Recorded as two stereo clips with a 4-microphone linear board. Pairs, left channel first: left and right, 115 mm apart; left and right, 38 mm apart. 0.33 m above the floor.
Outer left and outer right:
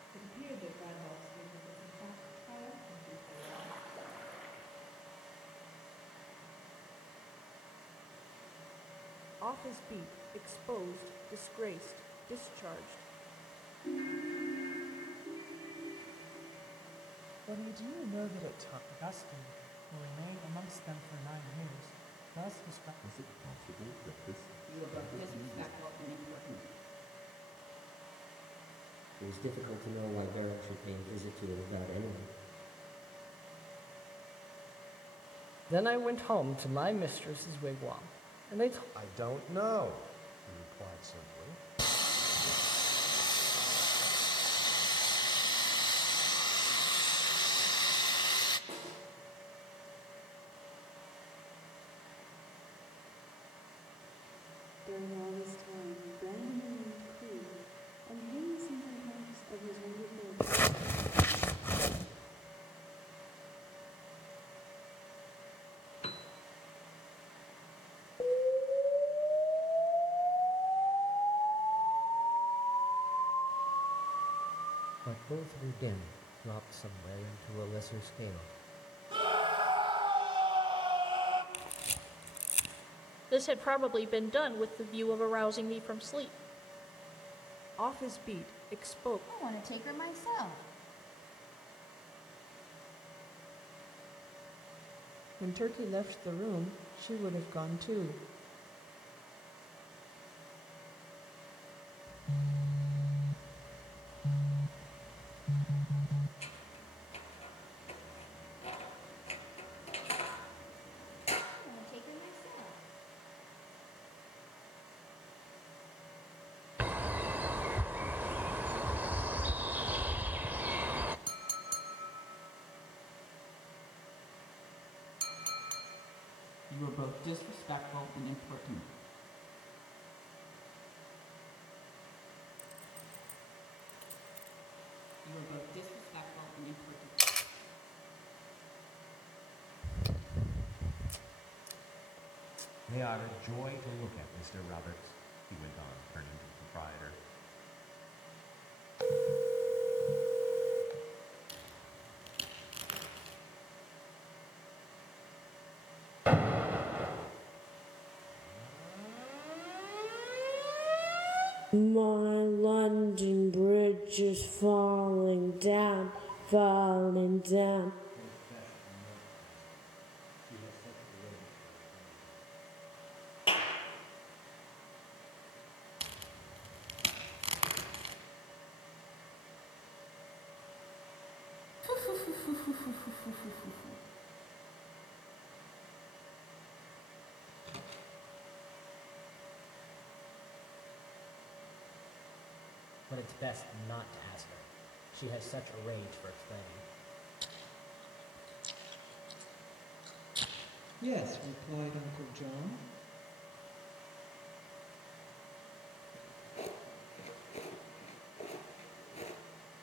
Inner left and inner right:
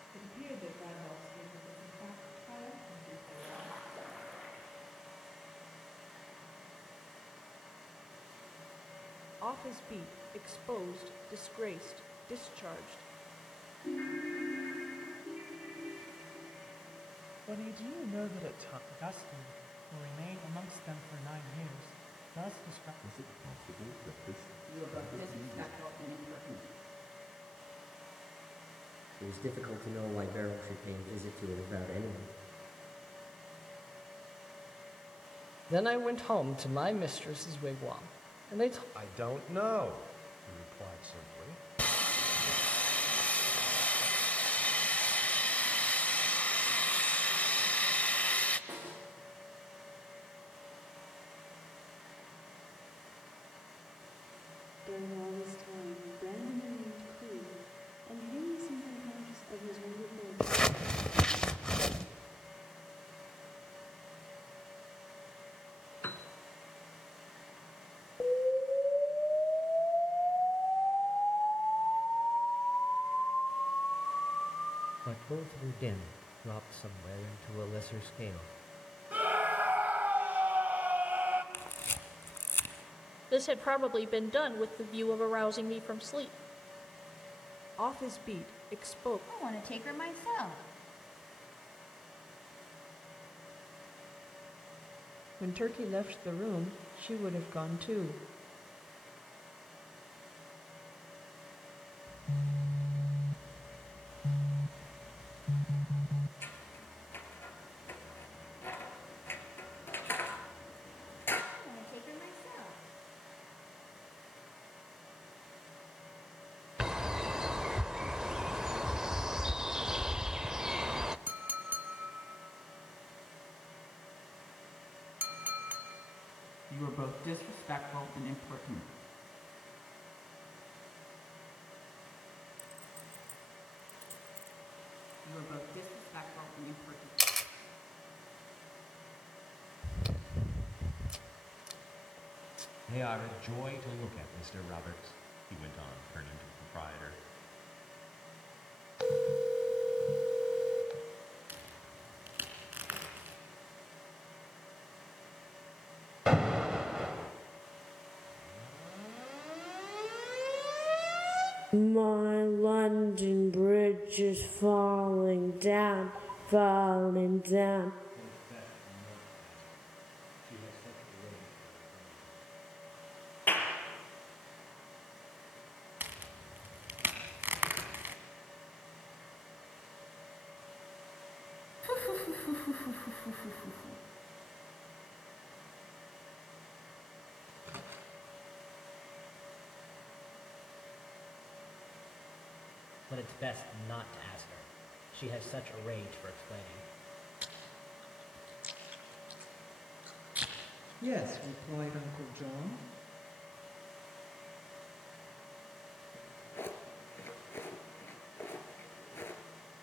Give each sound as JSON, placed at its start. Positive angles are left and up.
{"t": 0.1, "sound": "a woman speaking", "side_deg": -15, "distance_m": 8.5}
{"t": 3.3, "sound": "a splash", "side_deg": 0, "distance_m": 6.5}
{"t": 9.4, "sound": "a woman speaking", "side_deg": -25, "distance_m": 1.1}
{"t": 13.8, "sound": "a ringtone", "side_deg": 45, "distance_m": 6.5}
{"t": 15.2, "sound": "a ringtone", "side_deg": -30, "distance_m": 4.0}
{"t": 17.5, "sound": "a woman speaking", "side_deg": -40, "distance_m": 1.2}
{"t": 18.9, "sound": "a man speaking", "side_deg": -30, "distance_m": 2.5}
{"t": 23.0, "sound": "a man speaking", "side_deg": -20, "distance_m": 5.5}
{"t": 24.7, "sound": "a woman speaking", "side_deg": -80, "distance_m": 5.5}
{"t": 29.2, "sound": "a man speaking", "side_deg": -75, "distance_m": 4.0}
{"t": 35.7, "sound": "a man speaking", "side_deg": -15, "distance_m": 1.1}
{"t": 39.0, "sound": "a man speaking", "side_deg": -35, "distance_m": 1.7}
{"t": 41.8, "sound": "sawing", "side_deg": 40, "distance_m": 1.1}
{"t": 48.7, "sound": "a snare drum", "side_deg": -55, "distance_m": 8.5}
{"t": 54.9, "sound": "a woman speaking", "side_deg": -25, "distance_m": 7.5}
{"t": 60.4, "sound": "scissors", "side_deg": 20, "distance_m": 1.0}
{"t": 66.0, "sound": "a piano", "side_deg": 70, "distance_m": 1.8}
{"t": 68.2, "sound": "an explosion", "side_deg": 40, "distance_m": 1.4}
{"t": 75.0, "sound": "a man speaking", "side_deg": 35, "distance_m": 1.2}
{"t": 79.1, "sound": "a scream", "side_deg": -50, "distance_m": 1.9}
{"t": 81.5, "sound": "a camera shutter", "side_deg": 75, "distance_m": 1.0}
{"t": 83.3, "sound": "a woman speaking", "side_deg": 0, "distance_m": 0.9}
{"t": 87.8, "sound": "a woman speaking", "side_deg": 0, "distance_m": 0.9}
{"t": 89.3, "sound": "a woman speaking", "side_deg": 30, "distance_m": 2.0}
{"t": 95.4, "sound": "a woman speaking", "side_deg": -35, "distance_m": 1.2}
{"t": 102.1, "sound": "a phone buzzing", "side_deg": 40, "distance_m": 0.5}
{"t": 106.4, "sound": "scissors", "side_deg": 70, "distance_m": 2.5}
{"t": 111.5, "sound": "a woman speaking", "side_deg": 60, "distance_m": 5.5}
{"t": 116.8, "sound": "a bird", "side_deg": -15, "distance_m": 0.6}
{"t": 121.3, "sound": "a clink", "side_deg": -45, "distance_m": 1.6}
{"t": 126.7, "sound": "a woman speaking", "side_deg": 50, "distance_m": 2.5}
{"t": 132.6, "sound": "a clink", "side_deg": 85, "distance_m": 6.5}
{"t": 135.2, "sound": "a woman speaking", "side_deg": 65, "distance_m": 4.0}
{"t": 137.2, "sound": "a camera shutter", "side_deg": 5, "distance_m": 1.2}
{"t": 139.8, "sound": "chewing", "side_deg": -20, "distance_m": 0.9}
{"t": 142.9, "sound": "a man speaking", "side_deg": 25, "distance_m": 2.0}
{"t": 149.0, "sound": "a phone ringing", "side_deg": -20, "distance_m": 1.5}
{"t": 151.5, "sound": "a crack", "side_deg": -60, "distance_m": 4.0}
{"t": 156.3, "sound": "an alarm", "side_deg": -15, "distance_m": 2.5}
{"t": 161.7, "sound": "singing", "side_deg": -55, "distance_m": 1.1}
{"t": 168.2, "sound": "a man speaking", "side_deg": 25, "distance_m": 5.5}
{"t": 173.5, "sound": "a clap", "side_deg": 50, "distance_m": 5.5}
{"t": 176.0, "sound": "a crack", "side_deg": -60, "distance_m": 2.5}
{"t": 181.8, "sound": "laughter", "side_deg": 40, "distance_m": 2.5}
{"t": 187.5, "sound": "a microwave", "side_deg": -65, "distance_m": 3.0}
{"t": 193.1, "sound": "a man speaking", "side_deg": 35, "distance_m": 1.7}
{"t": 197.4, "sound": "chewing", "side_deg": -40, "distance_m": 4.5}
{"t": 201.0, "sound": "a woman speaking", "side_deg": -75, "distance_m": 5.5}
{"t": 206.1, "sound": "a drawer", "side_deg": 75, "distance_m": 3.0}